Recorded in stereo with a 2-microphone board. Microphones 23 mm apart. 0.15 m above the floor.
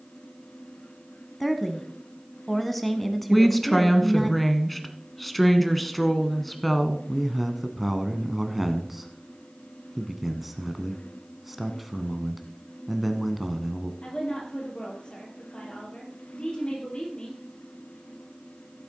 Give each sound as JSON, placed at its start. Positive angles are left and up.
{"t": 1.4, "sound": "a woman speaking", "side_deg": 5, "distance_m": 1.1}
{"t": 3.3, "sound": "a woman speaking", "side_deg": 5, "distance_m": 1.2}
{"t": 7.1, "sound": "a man speaking", "side_deg": -5, "distance_m": 1.0}
{"t": 14.0, "sound": "a woman speaking", "side_deg": 45, "distance_m": 5.0}